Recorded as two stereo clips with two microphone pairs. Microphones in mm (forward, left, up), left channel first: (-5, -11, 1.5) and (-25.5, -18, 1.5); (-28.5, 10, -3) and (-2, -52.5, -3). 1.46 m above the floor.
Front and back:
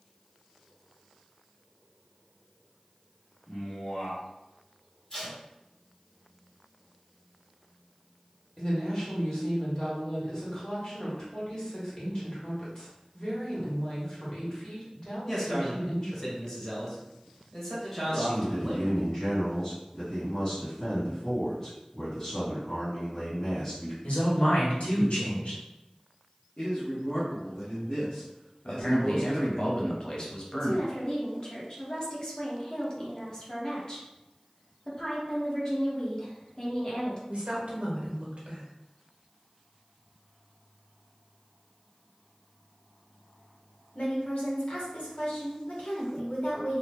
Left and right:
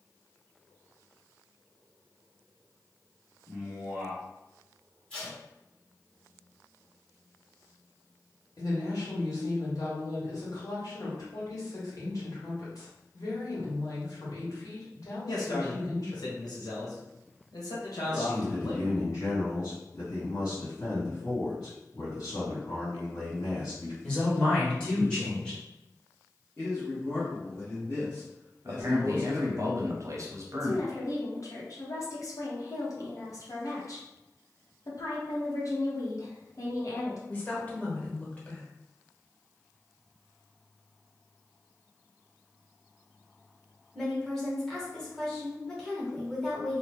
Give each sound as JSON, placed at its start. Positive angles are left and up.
{"t": 3.5, "sound": "a man speaking", "azimuth_deg": 45, "distance_m": 1.2}
{"t": 5.1, "sound": "tape being pulled", "azimuth_deg": 45, "distance_m": 1.4}
{"t": 8.6, "sound": "a woman speaking", "azimuth_deg": 80, "distance_m": 1.4}
{"t": 15.3, "sound": "a man speaking", "azimuth_deg": 95, "distance_m": 1.2}
{"t": 18.1, "sound": "a man speaking", "azimuth_deg": 85, "distance_m": 1.8}
{"t": 24.0, "sound": "a man speaking", "azimuth_deg": 40, "distance_m": 1.4}
{"t": 26.6, "sound": "a man speaking", "azimuth_deg": 55, "distance_m": 0.9}
{"t": 28.6, "sound": "a man speaking", "azimuth_deg": -30, "distance_m": 0.7}
{"t": 30.6, "sound": "a woman speaking", "azimuth_deg": 80, "distance_m": 1.0}
{"t": 37.3, "sound": "a woman speaking", "azimuth_deg": -175, "distance_m": 1.0}
{"t": 44.0, "sound": "a woman speaking", "azimuth_deg": 30, "distance_m": 1.1}